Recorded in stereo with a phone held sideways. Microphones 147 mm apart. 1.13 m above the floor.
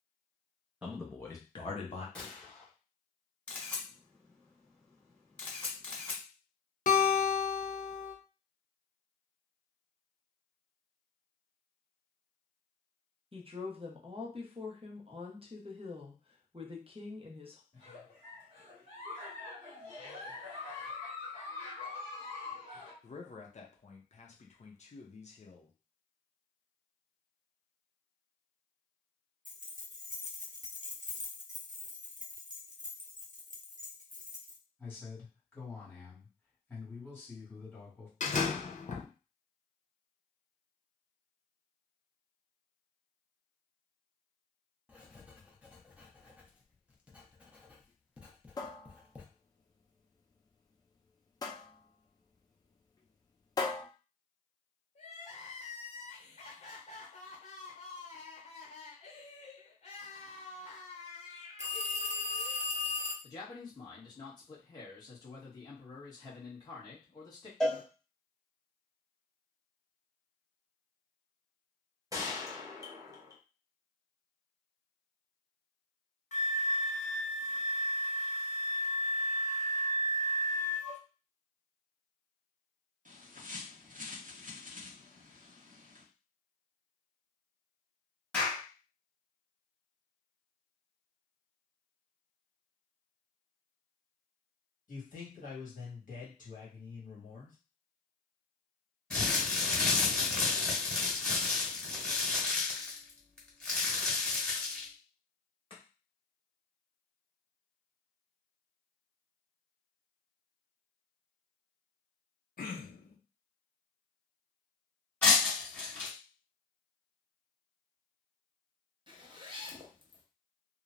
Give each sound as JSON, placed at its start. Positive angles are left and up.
{"t": 0.8, "sound": "a man speaking", "side_deg": -10, "distance_m": 0.6}
{"t": 2.1, "sound": "a gunshot", "side_deg": 5, "distance_m": 1.2}
{"t": 3.5, "sound": "a camera shutter", "side_deg": 10, "distance_m": 1.2}
{"t": 6.9, "sound": "a guitar", "side_deg": 60, "distance_m": 0.6}
{"t": 13.3, "sound": "a woman speaking", "side_deg": -40, "distance_m": 0.6}
{"t": 17.7, "sound": "a giggle", "side_deg": 45, "distance_m": 1.5}
{"t": 23.0, "sound": "a man speaking", "side_deg": 50, "distance_m": 0.7}
{"t": 29.4, "sound": "keys jangling", "side_deg": -55, "distance_m": 0.6}
{"t": 34.8, "sound": "a man speaking", "side_deg": 15, "distance_m": 1.8}
{"t": 38.2, "sound": "a door slam", "side_deg": 55, "distance_m": 0.7}
{"t": 44.9, "sound": "writing", "side_deg": -10, "distance_m": 0.6}
{"t": 48.6, "sound": "a cupboard door", "side_deg": 25, "distance_m": 0.6}
{"t": 55.0, "sound": "crying", "side_deg": 50, "distance_m": 1.1}
{"t": 61.6, "sound": "a phone ringing", "side_deg": -50, "distance_m": 0.6}
{"t": 63.2, "sound": "a man speaking", "side_deg": 25, "distance_m": 1.2}
{"t": 67.6, "sound": "a cowbell", "side_deg": 5, "distance_m": 0.8}
{"t": 72.1, "sound": "a gunshot", "side_deg": -20, "distance_m": 0.7}
{"t": 76.3, "sound": "a flute", "side_deg": 50, "distance_m": 0.5}
{"t": 83.0, "sound": "a bird", "side_deg": -60, "distance_m": 0.7}
{"t": 88.3, "sound": "a clap", "side_deg": 10, "distance_m": 1.8}
{"t": 94.9, "sound": "a man speaking", "side_deg": 55, "distance_m": 1.7}
{"t": 99.1, "sound": "crumpling", "side_deg": 5, "distance_m": 1.3}
{"t": 105.7, "sound": "chopping", "side_deg": 35, "distance_m": 1.6}
{"t": 112.6, "sound": "throat clearing", "side_deg": 75, "distance_m": 0.5}
{"t": 115.2, "sound": "breaking glass", "side_deg": 10, "distance_m": 1.7}
{"t": 119.1, "sound": "a zipper", "side_deg": -30, "distance_m": 0.7}